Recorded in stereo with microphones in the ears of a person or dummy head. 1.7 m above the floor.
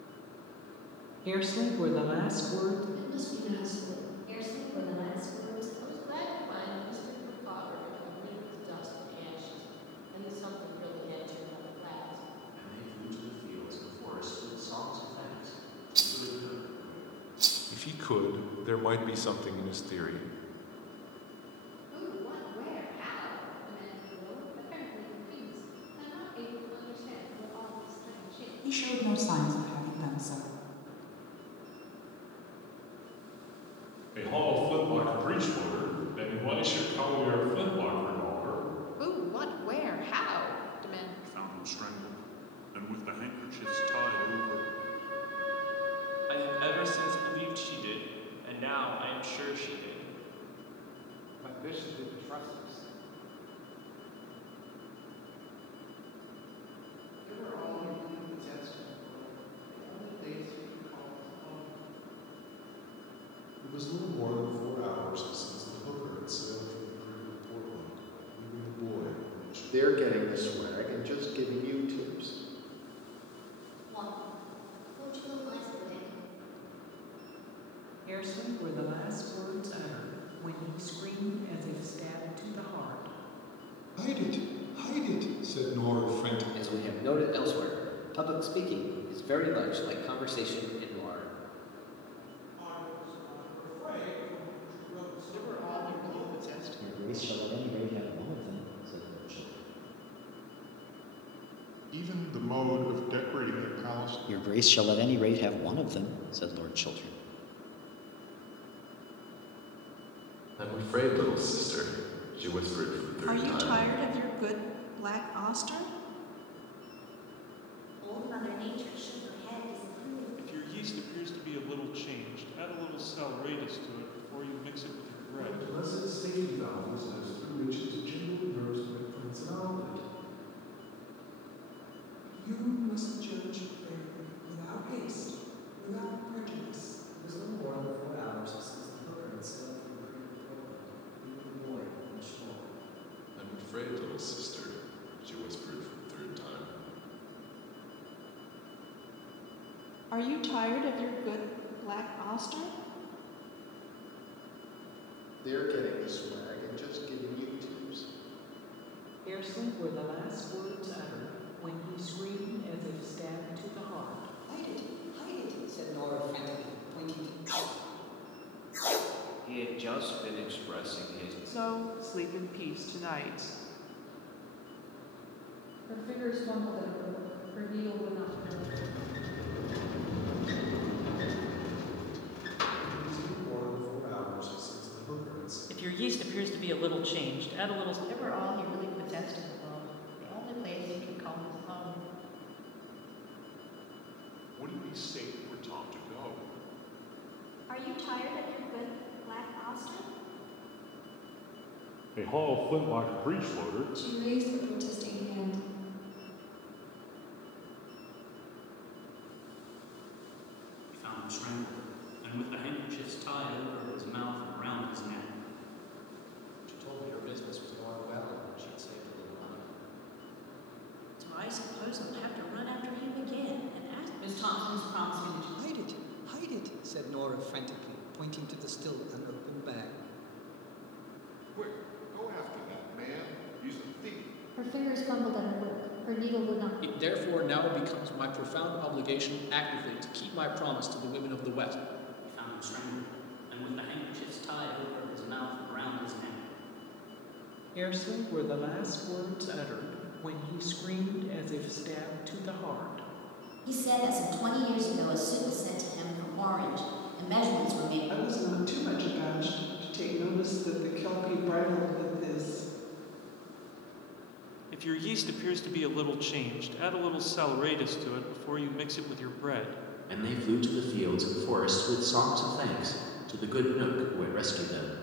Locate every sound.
1.2 s a woman speaking: 10° right (ahead or behind), 1.1 m
2.9 s a woman speaking: 45° right (ahead or behind), 2.5 m
4.3 s a woman speaking: 10° right (ahead or behind), 3 m
5.8 s a woman speaking: 50° right (ahead or behind), 1.2 m
12.6 s a man speaking: 15° right (ahead or behind), 3.5 m
15.9 s a rattle: 25° right (ahead or behind), 0.5 m
17.7 s a man speaking: 70° left (ahead or behind), 0.7 m
21.9 s a woman speaking: 5° right (ahead or behind), 1.6 m
28.6 s a woman speaking: 60° left (ahead or behind), 1.1 m
34.1 s a man speaking: centre (ahead or behind), 2 m
39.0 s a woman speaking: 85° left, 0.7 m
41.2 s a man speaking: 60° right (ahead or behind), 0.5 m
43.6 s a trumpet: 5° right (ahead or behind), 0.8 m
46.3 s a woman speaking: 85° right, 1.0 m
51.4 s a man speaking: 5° right (ahead or behind), 0.7 m
57.2 s a woman speaking: 10° left (ahead or behind), 2.5 m
63.6 s a man speaking: 30° left (ahead or behind), 1.6 m
69.7 s a man speaking: 40° right (ahead or behind), 0.8 m
73.9 s a woman speaking: 15° left (ahead or behind), 3 m
78.1 s a woman speaking: 40° right (ahead or behind), 1.1 m
84.0 s a man speaking: 55° left (ahead or behind), 1.8 m
86.5 s a man speaking: 25° left (ahead or behind), 1.2 m
92.6 s a woman speaking: 45° right (ahead or behind), 2 m
95.3 s a woman speaking: 35° left (ahead or behind), 1.7 m
96.8 s a man speaking: 50° right (ahead or behind), 0.7 m
101.9 s a man speaking: 25° right (ahead or behind), 0.9 m
104.3 s a man speaking: 55° left (ahead or behind), 0.5 m
110.6 s a man speaking: 10° right (ahead or behind), 0.9 m
113.3 s a woman speaking: 85° right, 0.6 m
118.0 s a woman speaking: centre (ahead or behind), 2.5 m
120.4 s a man speaking: 30° left (ahead or behind), 0.8 m
125.4 s a man speaking: 15° right (ahead or behind), 3 m
132.2 s a woman speaking: 25° left (ahead or behind), 3 m
137.1 s a man speaking: 55° right (ahead or behind), 3 m
143.4 s a man speaking: 5° right (ahead or behind), 1.7 m
150.1 s a woman speaking: 25° left (ahead or behind), 0.6 m
155.4 s a man speaking: 20° left (ahead or behind), 1.6 m
159.2 s a woman speaking: 15° right (ahead or behind), 0.9 m
164.5 s a man speaking: 35° left (ahead or behind), 2.5 m
167.5 s tape being pulled: 10° left (ahead or behind), 0.5 m
169.4 s a man speaking: centre (ahead or behind), 1.2 m
171.4 s a woman speaking: 15° left (ahead or behind), 0.5 m
175.9 s a woman speaking: centre (ahead or behind), 1.6 m
178.3 s a sliding door: 65° left (ahead or behind), 0.9 m
182.9 s a man speaking: 15° left (ahead or behind), 2.5 m
185.7 s a man speaking: 10° left (ahead or behind), 0.9 m
188.1 s a woman speaking: centre (ahead or behind), 1.2 m
194.6 s a man speaking: 5° right (ahead or behind), 0.8 m
197.7 s a woman speaking: 15° left (ahead or behind), 0.8 m
202.2 s a man speaking: 5° left (ahead or behind), 0.5 m
203.9 s a woman speaking: 35° left (ahead or behind), 3 m
210.9 s a man speaking: 60° left (ahead or behind), 1.6 m
216.7 s a man speaking: 45° left (ahead or behind), 1.9 m
221.2 s a woman speaking: 85° right, 1.1 m
224.2 s a woman speaking: 35° right (ahead or behind), 1.0 m
225.6 s a man speaking: 80° right, 0.6 m
231.6 s a man speaking: 45° right (ahead or behind), 0.6 m
234.6 s a woman speaking: 25° right (ahead or behind), 0.8 m
236.8 s a man speaking: 60° left (ahead or behind), 0.8 m
242.3 s a man speaking: 70° right (ahead or behind), 1.5 m
247.8 s a woman speaking: 10° left (ahead or behind), 1.0 m
253.7 s a woman speaking: 80° right, 1.7 m
258.1 s a woman speaking: 15° left (ahead or behind), 3 m
264.7 s a man speaking: 60° left (ahead or behind), 0.6 m
270.1 s a man speaking: 30° right (ahead or behind), 1.2 m